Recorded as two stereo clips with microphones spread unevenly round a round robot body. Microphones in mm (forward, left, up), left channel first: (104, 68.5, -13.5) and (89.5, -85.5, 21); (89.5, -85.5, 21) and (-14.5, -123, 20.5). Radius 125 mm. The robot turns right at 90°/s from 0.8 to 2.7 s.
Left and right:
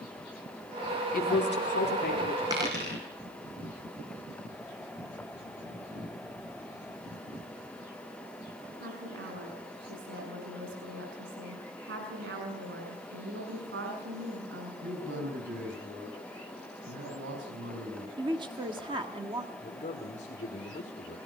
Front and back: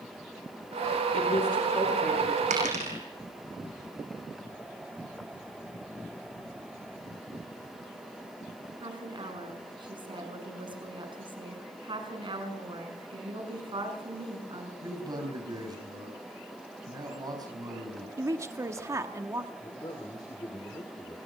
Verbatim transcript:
It was cultivated. Half an hour, she said when the music left his hand. Half an hour more, and you'll be far from being home. We've learned the days now, and have lots of money. He reached for his hat and walked.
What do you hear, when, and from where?
1.1 s a woman speaking: 55° left, 9.5 m; by 2.4 s 170° left, 9.5 m
2.5 s a dropped coin: 170° right, 5.5 m; by 3.0 s 155° right, 5.5 m
8.8 s a woman speaking: 120° right, 6.5 m
14.8 s a man speaking: 110° right, 5 m
18.2 s a woman speaking: 150° right, 1.2 m
19.6 s a man speaking: 75° left, 2 m